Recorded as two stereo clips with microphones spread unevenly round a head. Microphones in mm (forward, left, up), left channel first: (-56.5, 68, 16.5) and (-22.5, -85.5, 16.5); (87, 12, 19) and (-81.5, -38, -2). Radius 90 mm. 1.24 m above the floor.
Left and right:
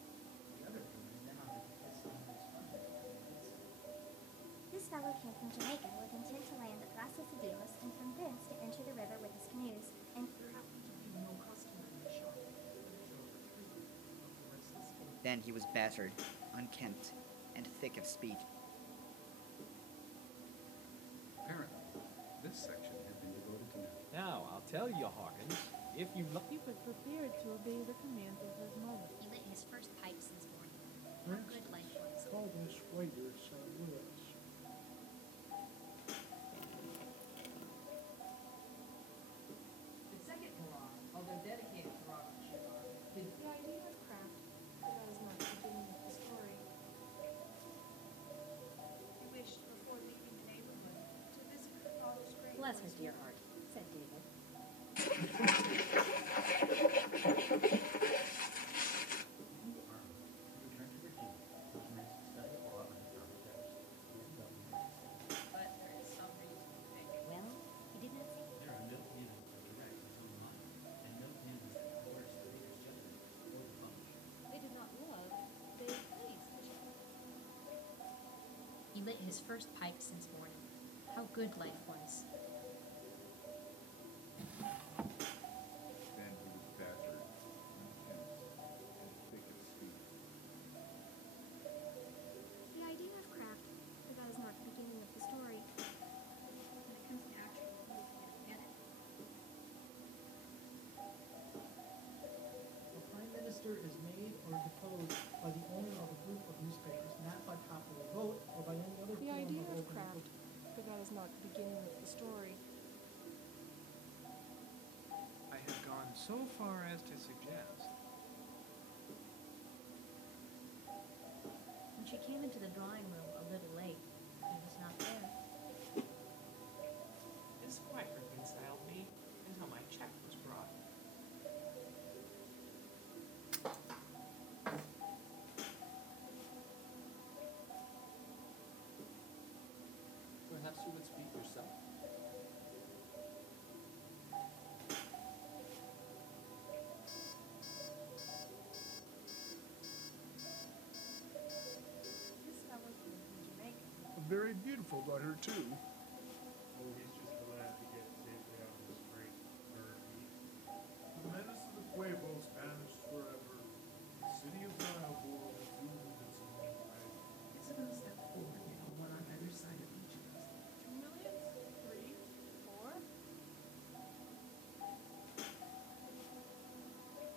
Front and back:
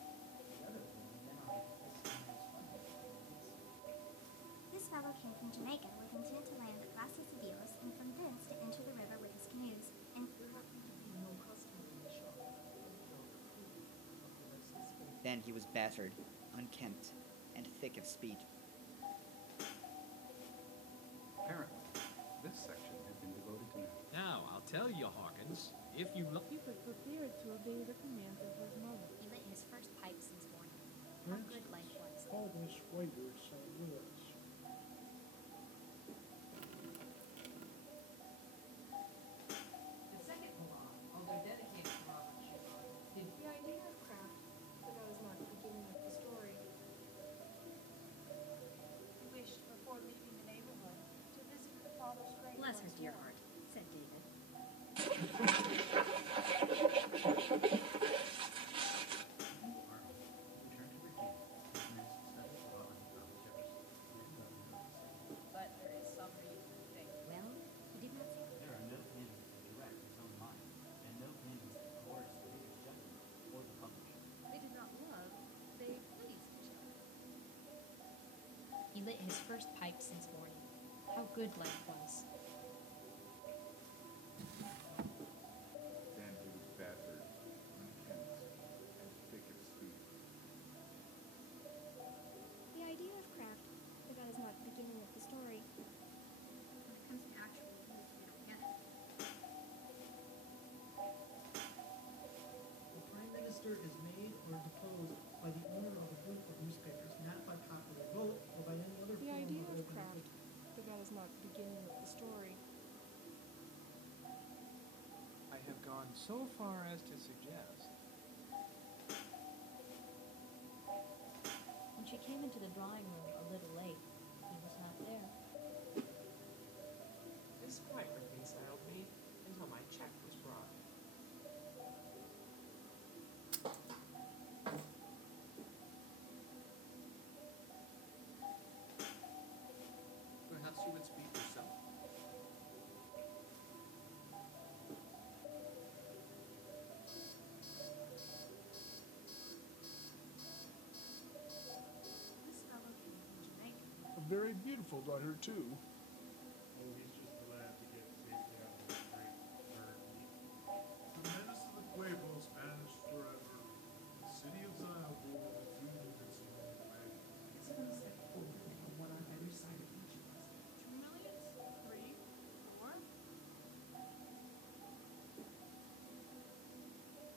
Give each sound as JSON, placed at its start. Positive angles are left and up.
{"t": 0.5, "sound": "a man speaking", "azimuth_deg": -50, "distance_m": 6.5}
{"t": 4.7, "sound": "a woman speaking", "azimuth_deg": 15, "distance_m": 1.3}
{"t": 10.4, "sound": "a woman speaking", "azimuth_deg": -50, "distance_m": 2.5}
{"t": 15.2, "sound": "a man speaking", "azimuth_deg": -105, "distance_m": 0.6}
{"t": 21.4, "sound": "a man speaking", "azimuth_deg": 115, "distance_m": 1.3}
{"t": 24.1, "sound": "a man speaking", "azimuth_deg": 0, "distance_m": 0.8}
{"t": 26.5, "sound": "a woman speaking", "azimuth_deg": -120, "distance_m": 0.5}
{"t": 29.2, "sound": "a woman speaking", "azimuth_deg": -85, "distance_m": 1.2}
{"t": 31.2, "sound": "a man speaking", "azimuth_deg": -35, "distance_m": 1.2}
{"t": 36.5, "sound": "dripping", "azimuth_deg": 145, "distance_m": 1.3}
{"t": 40.1, "sound": "a woman speaking", "azimuth_deg": 15, "distance_m": 4.5}
{"t": 43.4, "sound": "a woman speaking", "azimuth_deg": -70, "distance_m": 4.0}
{"t": 49.2, "sound": "a woman speaking", "azimuth_deg": 100, "distance_m": 4.0}
{"t": 52.6, "sound": "a woman speaking", "azimuth_deg": -10, "distance_m": 1.7}
{"t": 55.0, "sound": "dishes clattering", "azimuth_deg": 130, "distance_m": 0.9}
{"t": 59.5, "sound": "a man speaking", "azimuth_deg": -5, "distance_m": 2.5}
{"t": 65.5, "sound": "a woman speaking", "azimuth_deg": 100, "distance_m": 3.5}
{"t": 67.2, "sound": "a woman speaking", "azimuth_deg": 150, "distance_m": 1.1}
{"t": 68.5, "sound": "a man speaking", "azimuth_deg": 95, "distance_m": 5.5}
{"t": 74.5, "sound": "a woman speaking", "azimuth_deg": 155, "distance_m": 1.4}
{"t": 78.9, "sound": "a woman speaking", "azimuth_deg": 70, "distance_m": 1.4}
{"t": 84.4, "sound": "a drawer", "azimuth_deg": -155, "distance_m": 0.5}
{"t": 86.2, "sound": "a man speaking", "azimuth_deg": 110, "distance_m": 1.4}
{"t": 92.7, "sound": "a woman speaking", "azimuth_deg": 70, "distance_m": 0.8}
{"t": 96.9, "sound": "a woman speaking", "azimuth_deg": 45, "distance_m": 7.5}
{"t": 102.9, "sound": "a man speaking", "azimuth_deg": -10, "distance_m": 4.0}
{"t": 109.2, "sound": "a woman speaking", "azimuth_deg": -125, "distance_m": 0.6}
{"t": 115.5, "sound": "a man speaking", "azimuth_deg": -100, "distance_m": 1.0}
{"t": 122.0, "sound": "a woman speaking", "azimuth_deg": -45, "distance_m": 1.2}
{"t": 126.0, "sound": "a whoosh", "azimuth_deg": 150, "distance_m": 0.8}
{"t": 127.6, "sound": "a woman speaking", "azimuth_deg": -55, "distance_m": 4.0}
{"t": 133.5, "sound": "a thud", "azimuth_deg": -150, "distance_m": 0.5}
{"t": 140.5, "sound": "a man speaking", "azimuth_deg": 45, "distance_m": 2.5}
{"t": 147.1, "sound": "an alarm clock", "azimuth_deg": 75, "distance_m": 6.5}
{"t": 152.4, "sound": "a woman speaking", "azimuth_deg": 5, "distance_m": 1.7}
{"t": 154.2, "sound": "a man speaking", "azimuth_deg": -40, "distance_m": 0.5}
{"t": 156.7, "sound": "a man speaking", "azimuth_deg": -35, "distance_m": 6.0}
{"t": 161.2, "sound": "a man speaking", "azimuth_deg": 5, "distance_m": 7.5}
{"t": 167.5, "sound": "a woman speaking", "azimuth_deg": 65, "distance_m": 3.5}
{"t": 170.8, "sound": "a woman speaking", "azimuth_deg": 15, "distance_m": 1.0}